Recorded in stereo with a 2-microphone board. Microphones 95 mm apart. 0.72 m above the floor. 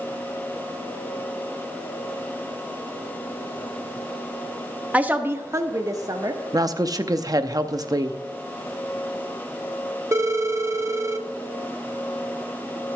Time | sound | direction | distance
4.9 | a woman speaking | 15° right (ahead or behind) | 0.8 m
6.5 | a woman speaking | 40° right (ahead or behind) | 0.7 m
10.1 | a phone ringing | 30° right (ahead or behind) | 0.7 m